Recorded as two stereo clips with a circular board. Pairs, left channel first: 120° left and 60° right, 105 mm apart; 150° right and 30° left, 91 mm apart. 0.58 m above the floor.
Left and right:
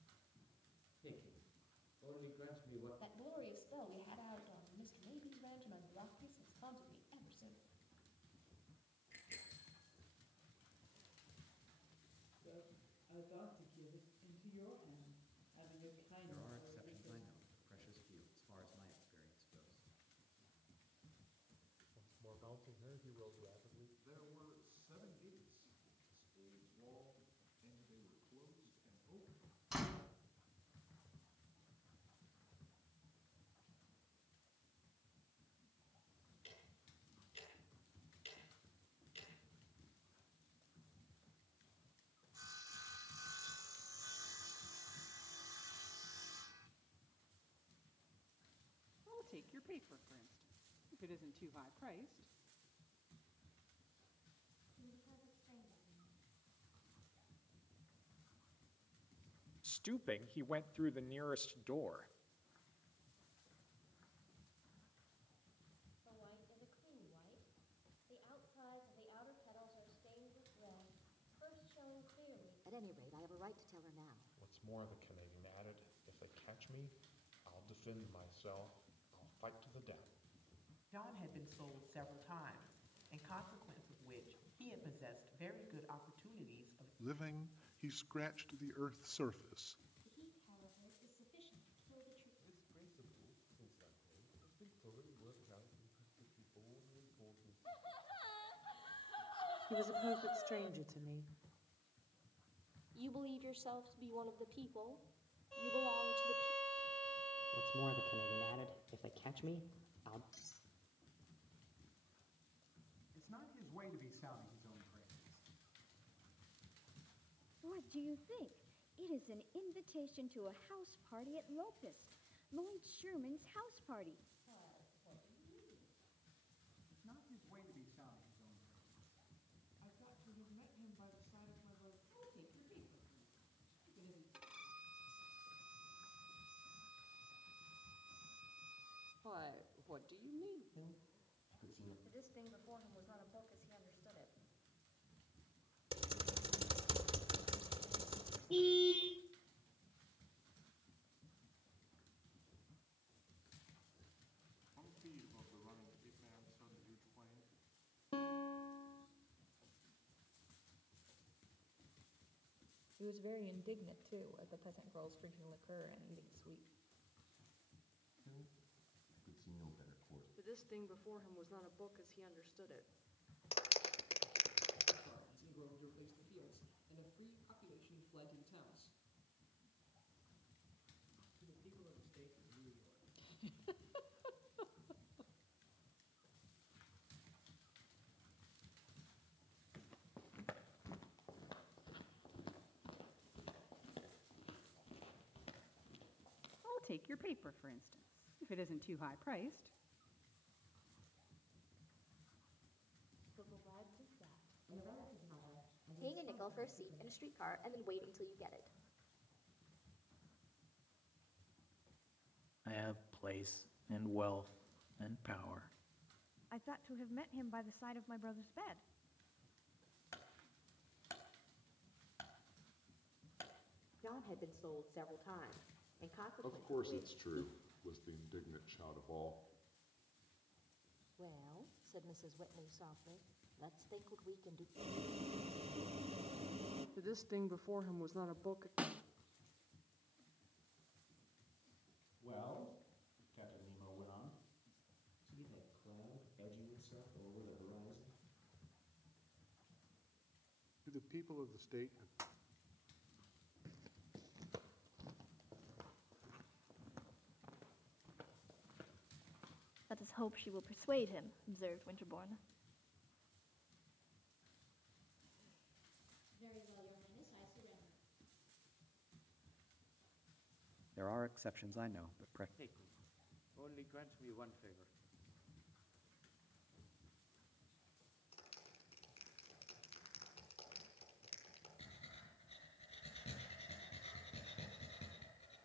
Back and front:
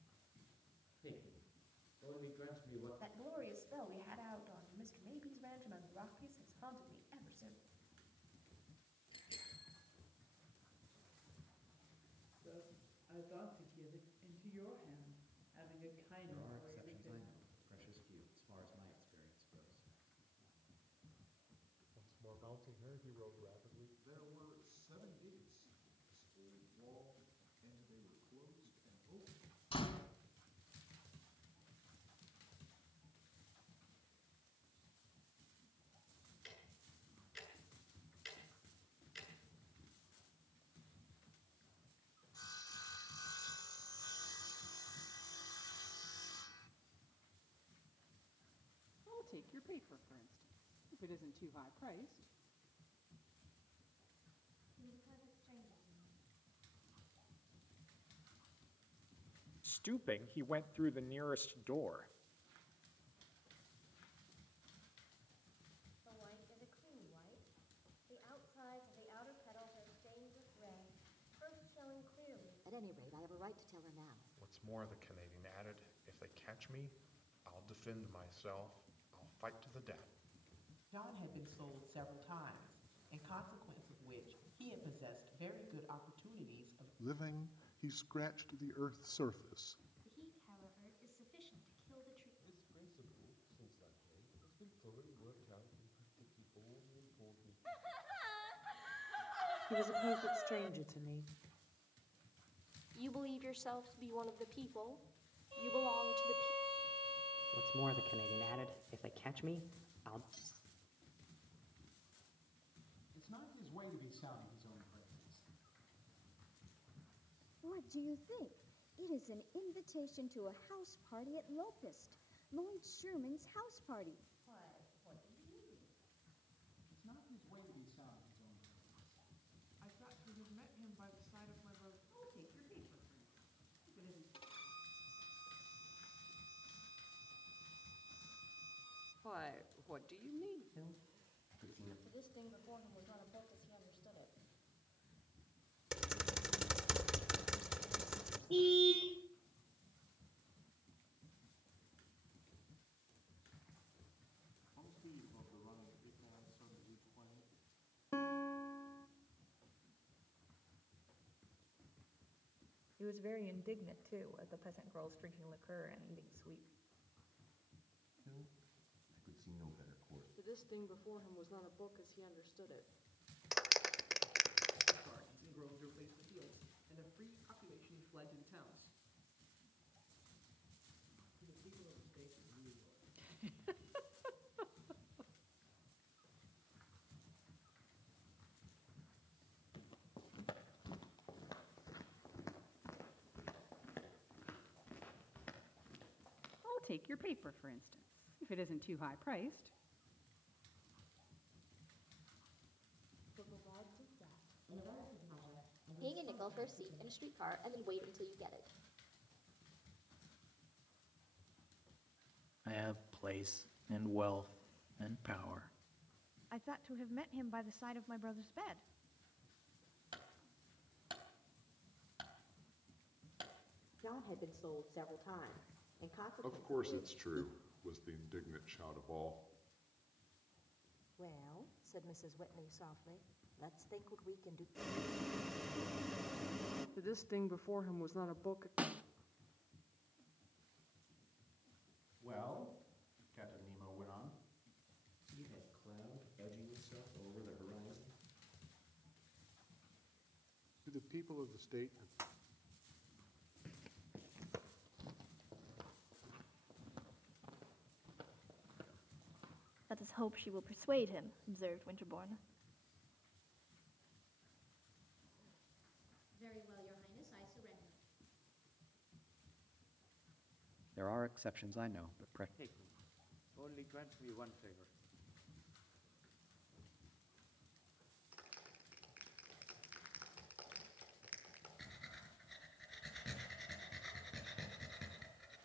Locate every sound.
1.0 s a man speaking: 160° left, 9.5 m
3.0 s a woman speaking: 90° left, 4 m
9.1 s a bicycle bell: 170° right, 8 m
12.4 s a woman speaking: 100° left, 9 m
16.3 s a man speaking: 35° left, 7.5 m
21.9 s a man speaking: 5° right, 2.5 m
24.0 s a man speaking: 10° left, 6 m
29.7 s a door slam: 145° right, 3 m
36.5 s ticking: 120° left, 8.5 m
42.3 s sawing: 110° right, 1.0 m
49.1 s a woman speaking: 145° right, 1.1 m
54.8 s a woman speaking: 65° left, 5.5 m
59.6 s a man speaking: straight behind, 0.7 m
66.0 s a woman speaking: 150° left, 4 m
72.7 s a woman speaking: 10° right, 1.5 m
74.4 s a man speaking: 115° left, 2.5 m
80.9 s a woman speaking: 15° left, 4.5 m
87.0 s a man speaking: 145° right, 0.8 m
90.0 s a woman speaking: 120° left, 4.5 m
92.4 s a man speaking: 175° left, 3 m
97.7 s laughter: 115° left, 1.4 m
99.7 s a woman speaking: 105° right, 1.6 m
103.0 s a woman speaking: 65° right, 1.4 m
105.5 s a violin: 35° left, 2.5 m
107.5 s a man speaking: 135° left, 1.2 m
110.3 s cutlery clinking: 175° left, 2.0 m
113.1 s a man speaking: 175° right, 6.5 m
117.6 s a woman speaking: 130° right, 0.8 m
124.5 s a woman speaking: 125° left, 4.5 m
126.9 s a man speaking: 165° right, 5.5 m
129.8 s a woman speaking: 115° left, 5 m
132.1 s a woman speaking: 140° left, 5.5 m
134.3 s a violin: 140° right, 1.7 m
139.2 s a woman speaking: 70° right, 1.4 m
140.8 s a man speaking: 140° left, 4.5 m
142.1 s a woman speaking: 175° right, 3.5 m
145.9 s typing on a keyboard: 50° right, 2.5 m
148.5 s a car horn: 25° left, 9.5 m
154.8 s a man speaking: 155° right, 5 m
158.1 s a guitar: 150° left, 1.3 m
163.0 s a woman speaking: 35° right, 2 m
168.2 s a man speaking: 75° left, 3 m
170.4 s a woman speaking: 160° right, 1.9 m
173.5 s a clap: 115° left, 1.4 m
175.0 s a man speaking: 100° left, 5.5 m
181.4 s a man speaking: 30° left, 7.5 m
183.2 s a giggle: 100° left, 0.7 m
189.7 s footsteps: 155° right, 1.8 m; by 196.5 s 130° left, 5.5 m
196.6 s a woman speaking: 165° left, 0.7 m
203.4 s a woman speaking: 170° right, 3 m
204.7 s a woman speaking: 10° right, 6.5 m
206.0 s a woman speaking: 60° left, 1.5 m
212.7 s a man speaking: 80° left, 0.9 m
216.5 s a woman speaking: 90° left, 0.6 m
220.1 s a clunk: 55° left, 4 m
224.0 s a woman speaking: straight behind, 1.7 m
226.4 s a man speaking: 110° left, 1.6 m
231.2 s a woman speaking: 100° right, 1.3 m
234.8 s boiling: 60° right, 1.4 m
237.0 s a woman speaking: 105° right, 0.8 m
238.8 s a snare drum: 10° right, 0.8 m
242.2 s a man speaking: 110° left, 5.5 m
245.3 s a man speaking: 120° left, 8.5 m
250.9 s a man speaking: 10° right, 1.0 m
252.2 s a pop: 15° right, 0.6 m
253.7 s footsteps: 80° right, 0.6 m; by 259.6 s 10° left, 4.5 m
259.9 s a woman speaking: 70° left, 0.6 m
266.3 s a woman speaking: 125° left, 8 m
271.0 s a man speaking: 25° right, 0.6 m
272.6 s a man speaking: 170° left, 1.5 m
278.3 s a clap: 100° left, 4.5 m
281.8 s breathing: 120° left, 6.5 m